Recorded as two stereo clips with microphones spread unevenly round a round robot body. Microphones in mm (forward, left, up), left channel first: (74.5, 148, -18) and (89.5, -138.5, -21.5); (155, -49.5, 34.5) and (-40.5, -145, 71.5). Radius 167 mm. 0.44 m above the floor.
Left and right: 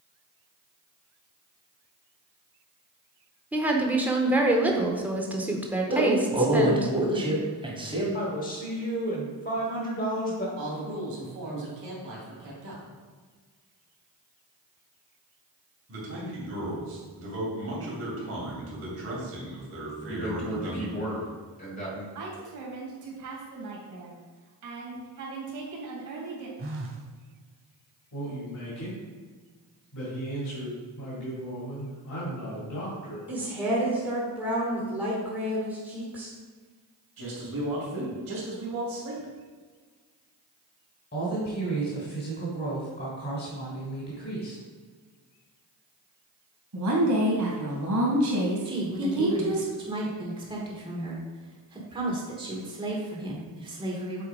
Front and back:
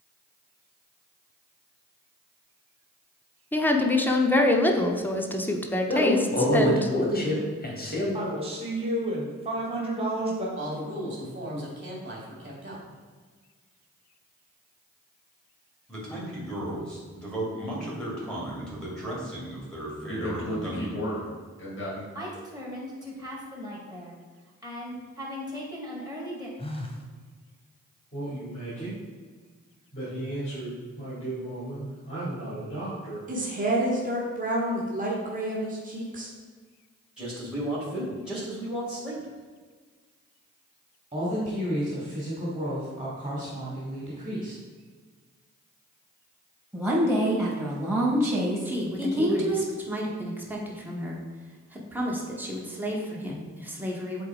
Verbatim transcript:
He had to be shown very little so as to suit their tastes, and I will see you and five hundred dollars back. We've been told to keep order, and that won't you make him? But he answered, My good woman, I'm not a doctor. His head is dark brown with light gray on his cheeks. All the periods of physical growth are correspondingly decreased. One day, after a long chase, She, with he an came to a eagerness which might have been expected from her, had promised that she would slave for him if slavery were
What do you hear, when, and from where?
3.5 s a woman speaking: 15° right, 0.7 m
5.9 s a man speaking: 15° right, 2 m
8.1 s a woman speaking: 140° left, 1.3 m
10.6 s a man speaking: 115° right, 3 m
15.9 s a man speaking: 55° right, 3 m
20.0 s a man speaking: 35° left, 2 m
22.1 s a woman speaking: 80° right, 2.5 m
26.6 s a phone buzzing: 40° right, 1.2 m
28.1 s a man speaking: 75° left, 2.5 m
33.3 s a woman speaking: 165° right, 1.4 m
37.2 s a man speaking: 65° right, 3 m
41.1 s a woman speaking: 140° left, 1.5 m
46.7 s a woman speaking: 70° right, 3 m
48.6 s a woman speaking: 60° right, 1.3 m